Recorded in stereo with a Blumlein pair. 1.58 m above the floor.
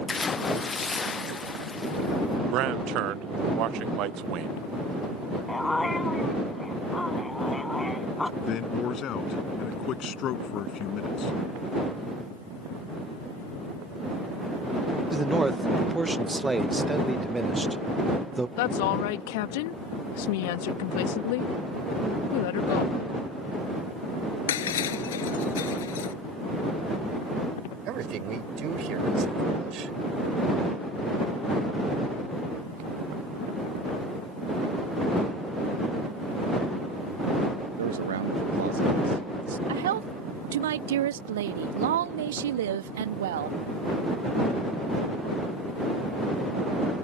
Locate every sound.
0.1 s a splash: 15° left
2.5 s a man speaking: 40° right
5.5 s a dog barking: 5° left
8.4 s a man speaking: 30° left
15.1 s a man speaking: 10° right
18.6 s a woman speaking: 50° left
24.5 s breaking glass: 60° left
27.9 s a man speaking: 35° right
37.8 s a man speaking: 65° right
39.7 s a woman speaking: 60° right